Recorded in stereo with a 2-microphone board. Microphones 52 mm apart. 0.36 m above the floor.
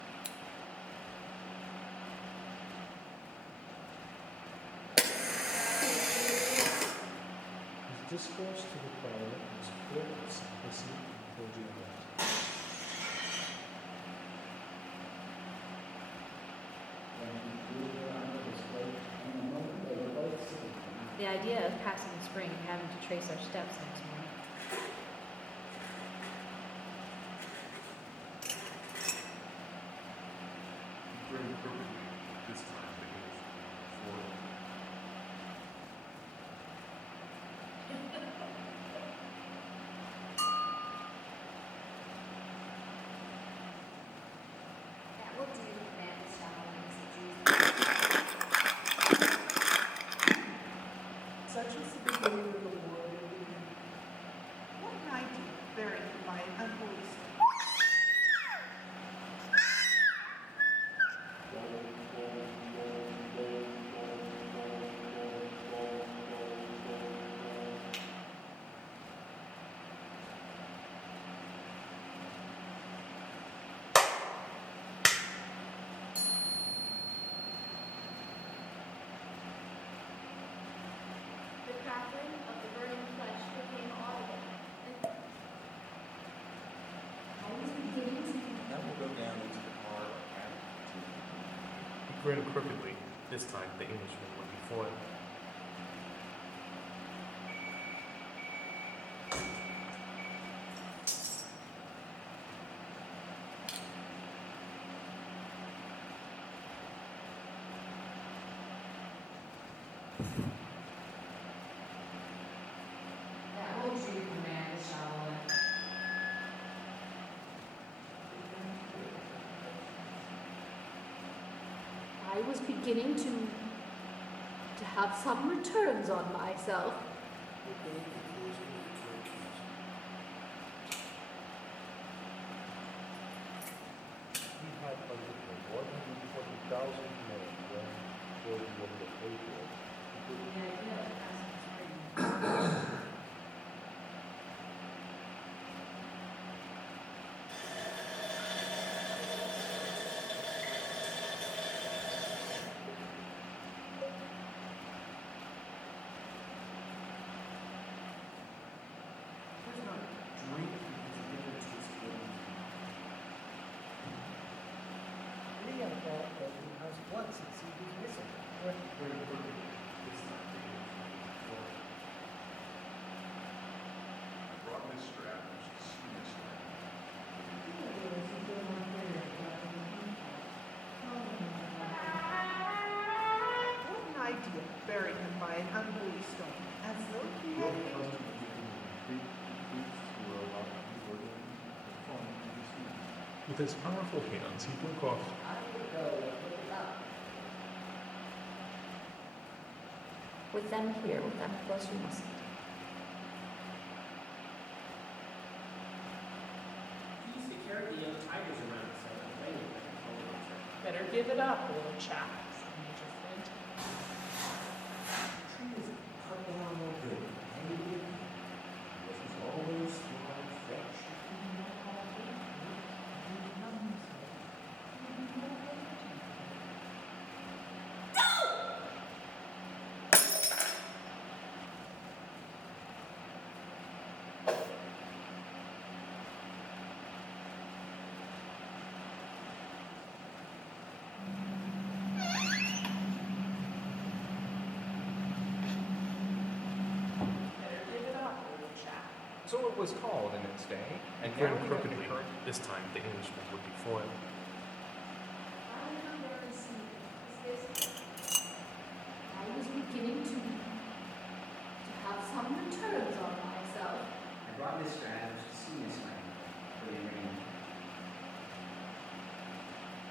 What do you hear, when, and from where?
0.2 s scissors: 20° right (ahead or behind), 0.6 m
5.0 s a camera shutter: 10° right (ahead or behind), 1.6 m
7.9 s a man speaking: 40° left (ahead or behind), 1.2 m
12.2 s breaking glass: 60° right (ahead or behind), 6 m
17.1 s a man speaking: 30° right (ahead or behind), 5 m
21.2 s a woman speaking: 30° left (ahead or behind), 1.1 m
24.4 s cutlery clinking: 55° left (ahead or behind), 3.5 m
28.4 s cutlery clinking: 20° left (ahead or behind), 0.8 m
31.1 s a man speaking: 60° right (ahead or behind), 4 m
37.8 s a giggle: 20° right (ahead or behind), 3.5 m
40.4 s a bell: 65° left (ahead or behind), 0.6 m
45.2 s a woman speaking: 50° left (ahead or behind), 4 m
47.5 s crumpling: 10° right (ahead or behind), 0.6 m
51.5 s a woman speaking: 55° right (ahead or behind), 2.5 m
54.8 s a woman speaking: 15° left (ahead or behind), 2.5 m
57.4 s a baby crying: 70° left (ahead or behind), 0.6 m
61.5 s singing: 45° right (ahead or behind), 3.5 m
67.9 s a finger snap: 10° left (ahead or behind), 2.5 m
74.0 s a clap: 5° left (ahead or behind), 1.0 m
76.2 s a chime: 30° right (ahead or behind), 6 m
81.7 s a woman speaking: 35° left (ahead or behind), 2.0 m
85.0 s a pop: 50° right (ahead or behind), 0.5 m
87.3 s a woman speaking: 65° right (ahead or behind), 6.5 m
88.7 s a man speaking: 45° right (ahead or behind), 1.6 m
92.1 s a man speaking: 40° right (ahead or behind), 1.0 m
97.5 s an alarm clock: 20° right (ahead or behind), 5.5 m
99.3 s keys jangling: 45° right (ahead or behind), 0.9 m
103.7 s crushing: 30° right (ahead or behind), 1.2 m
110.1 s a thud: 45° left (ahead or behind), 0.6 m
113.5 s a woman speaking: 25° right (ahead or behind), 3.5 m
115.5 s a bell: 75° right (ahead or behind), 6 m
118.3 s a woman speaking: 50° right (ahead or behind), 4 m
122.2 s a woman speaking: 10° right (ahead or behind), 0.8 m
127.7 s keys jangling: 5° left (ahead or behind), 2.5 m
134.6 s a man speaking: 35° right (ahead or behind), 1.2 m
140.5 s a woman speaking: 55° right (ahead or behind), 6.5 m
142.2 s throat clearing: 25° left (ahead or behind), 5 m
147.5 s a running tap: 15° left (ahead or behind), 5.5 m
154.0 s a cowbell: 50° left (ahead or behind), 0.7 m
159.6 s a man speaking: 45° left (ahead or behind), 3 m
164.0 s a cupboard door: 80° right, 6.5 m
165.6 s a man speaking: 55° right (ahead or behind), 1.5 m
168.8 s a man speaking: 45° right (ahead or behind), 5 m
174.5 s a man speaking: 10° left (ahead or behind), 3.5 m
177.6 s a woman speaking: centre (ahead or behind), 4.5 m
181.8 s a trumpet: 30° left (ahead or behind), 3 m
183.8 s a woman speaking: 25° left (ahead or behind), 1.2 m
187.6 s a man speaking: 20° left (ahead or behind), 3 m
193.5 s a man speaking: 5° right (ahead or behind), 0.9 m
195.4 s a man speaking: 20° right (ahead or behind), 2.5 m
200.5 s a woman speaking: 5° right (ahead or behind), 0.9 m
207.2 s a man speaking: 65° right (ahead or behind), 4.5 m
210.8 s a woman speaking: 5° left (ahead or behind), 1.9 m
213.8 s footsteps: 25° right (ahead or behind), 6.5 m; by 215.3 s 35° right (ahead or behind), 6.5 m
215.4 s a man speaking: 80° right, 6 m
221.2 s a woman speaking: 30° left (ahead or behind), 3.5 m
228.1 s a shout: 60° left (ahead or behind), 3.5 m
230.1 s breaking glass: 55° left (ahead or behind), 1.1 m
234.5 s a whoosh: 25° left (ahead or behind), 0.7 m
241.2 s a squeak: 25° left (ahead or behind), 0.7 m
247.6 s a woman speaking: 65° right (ahead or behind), 3 m
249.5 s a man speaking: 20° right (ahead or behind), 1.1 m
251.2 s a man speaking: centre (ahead or behind), 0.9 m
255.7 s a woman speaking: 65° right (ahead or behind), 5 m
257.8 s cutlery clinking: 5° right (ahead or behind), 0.6 m
259.3 s a woman speaking: 10° right (ahead or behind), 5.5 m
264.4 s a man speaking: 75° right (ahead or behind), 4 m